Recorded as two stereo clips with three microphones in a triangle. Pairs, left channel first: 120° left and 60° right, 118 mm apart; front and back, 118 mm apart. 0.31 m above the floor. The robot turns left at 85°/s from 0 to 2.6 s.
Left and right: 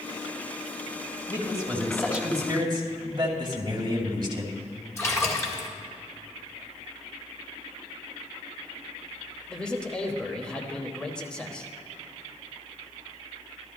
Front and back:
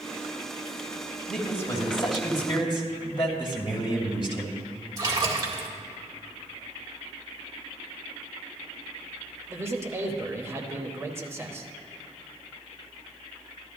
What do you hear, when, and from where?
1.3 s a man speaking: 90° left, 1.8 m; by 4.6 s 25° right, 1.8 m
5.0 s a splash: 160° left, 1.7 m
9.5 s a man speaking: 170° right, 0.9 m